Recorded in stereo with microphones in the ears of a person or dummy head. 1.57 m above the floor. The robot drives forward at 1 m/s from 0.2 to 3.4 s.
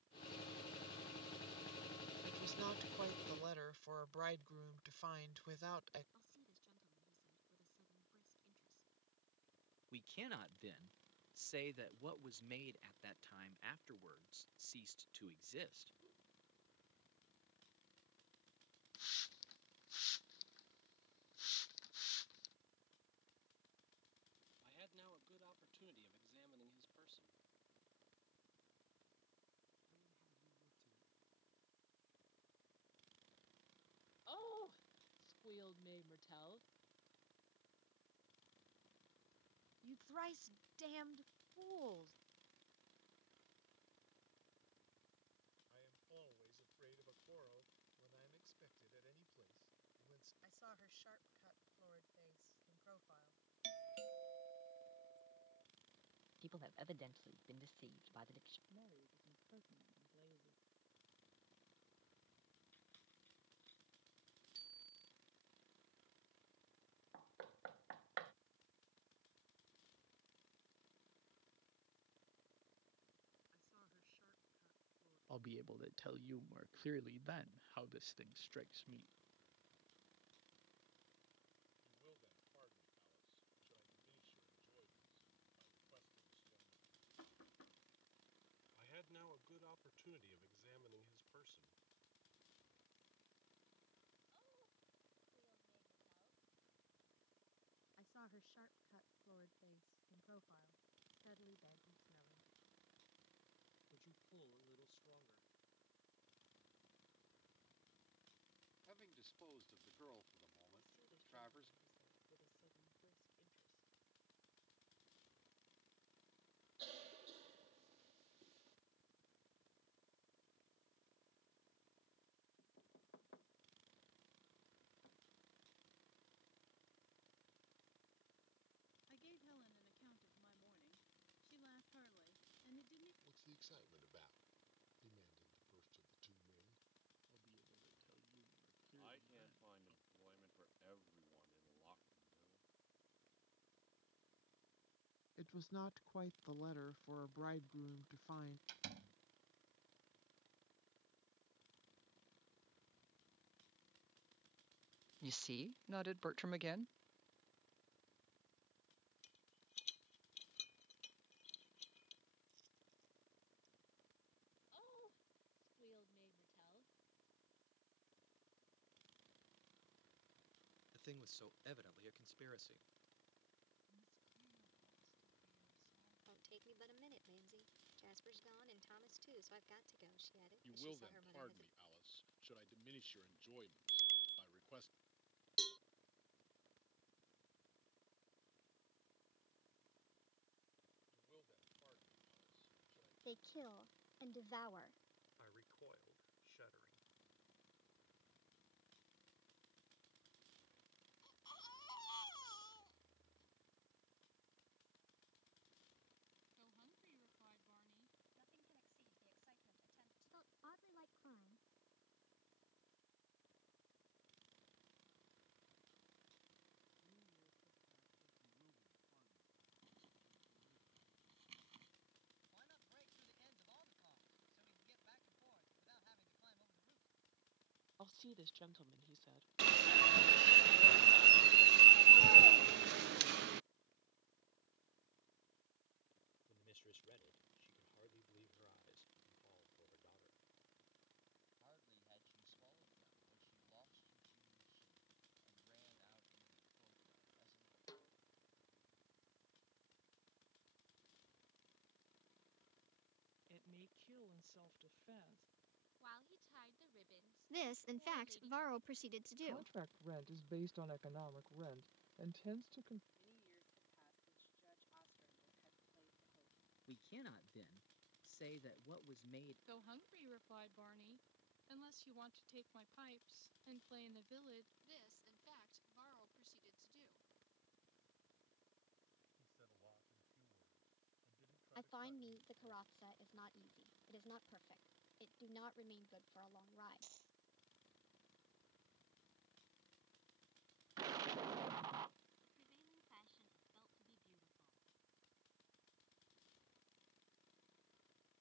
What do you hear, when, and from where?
2.2 s a woman speaking: 90° right; by 6.0 s 80° right
6.1 s a woman speaking: 90° right
9.9 s a man speaking: 55° right (ahead or behind)
16.0 s a whoosh: 25° right (ahead or behind)
18.9 s a hiss: 75° left (ahead or behind)
24.6 s a man speaking: 35° right (ahead or behind)
29.9 s a man speaking: 75° right (ahead or behind)
34.3 s a woman speaking: 25° left (ahead or behind)
39.8 s a woman speaking: 75° right (ahead or behind)
45.7 s a man speaking: 85° right
50.4 s a woman speaking: 75° right (ahead or behind)
53.6 s a doorbell: 35° right (ahead or behind)
56.4 s a man speaking: 25° right (ahead or behind)
58.7 s a woman speaking: 50° right (ahead or behind)
62.7 s a squeak: 10° left (ahead or behind)
64.5 s a bicycle bell: 25° left (ahead or behind)
67.1 s knocking: 70° right (ahead or behind)
73.5 s a woman speaking: 50° right (ahead or behind)
75.3 s a man speaking: 60° right (ahead or behind)
81.8 s a man speaking: 35° right (ahead or behind)
87.2 s knocking: 80° left
88.7 s a man speaking: 50° right (ahead or behind)
94.3 s a woman speaking: 30° right (ahead or behind)
98.0 s a woman speaking: 80° left
103.9 s a man speaking: 60° left (ahead or behind)
108.9 s a man speaking: 5° left (ahead or behind)
110.7 s a woman speaking: 40° left (ahead or behind)
116.8 s a cough: 40° right (ahead or behind)
122.6 s knocking: 60° left (ahead or behind)
129.1 s a woman speaking: 60° left (ahead or behind)
133.2 s a man speaking: 35° right (ahead or behind)
137.3 s a man speaking: 45° right (ahead or behind)
139.0 s a man speaking: 5° right (ahead or behind)
145.4 s a woman speaking: 75° left (ahead or behind)
148.7 s a door slam: 60° right (ahead or behind)
155.2 s a woman speaking: 5° right (ahead or behind)
159.2 s a rattle: 40° left (ahead or behind)
162.5 s a dropped coin: 60° right (ahead or behind)
164.7 s a woman speaking: 45° left (ahead or behind)
170.9 s a man speaking: 80° right
173.9 s a woman speaking: 40° right (ahead or behind)
176.3 s a woman speaking: 65° right (ahead or behind)
180.6 s a man speaking: 5° left (ahead or behind)
183.9 s a bicycle bell: 60° right (ahead or behind)
185.6 s a cowbell: 5° left (ahead or behind)
191.1 s a man speaking: 5° left (ahead or behind)
193.2 s a woman speaking: 15° left (ahead or behind)
195.4 s a man speaking: 65° left (ahead or behind)
201.2 s a baby crying: 20° left (ahead or behind)
206.6 s a woman speaking: 45° right (ahead or behind)
208.4 s a woman speaking: 50° right (ahead or behind)
210.2 s a woman speaking: 75° left (ahead or behind)
217.0 s a woman speaking: 5° left (ahead or behind)
218.4 s a man speaking: 50° right (ahead or behind)
219.8 s a zipper: 35° right (ahead or behind)
222.5 s a man speaking: 60° right (ahead or behind)
228.0 s a woman speaking: 25° right (ahead or behind)
229.6 s an alarm: 50° right (ahead or behind)
236.5 s a man speaking: 40° left (ahead or behind)
241.6 s a man speaking: 15° right (ahead or behind)
247.9 s a snare drum: 20° left (ahead or behind)
253.5 s a woman speaking: 50° right (ahead or behind)
256.0 s a woman speaking: 70° right (ahead or behind)
257.5 s a woman speaking: 50° right (ahead or behind)
259.4 s a woman speaking: 30° right (ahead or behind)
263.2 s a woman speaking: 15° left (ahead or behind)
266.9 s a man speaking: 60° left (ahead or behind)
269.7 s a woman speaking: 75° right (ahead or behind)
274.8 s a woman speaking: 75° right (ahead or behind)
279.4 s a man speaking: 60° right (ahead or behind)
281.8 s a woman speaking: 25° left (ahead or behind)
287.0 s a dropped coin: 55° right (ahead or behind)
291.0 s an explosion: 20° right (ahead or behind)
292.4 s a woman speaking: 5° right (ahead or behind)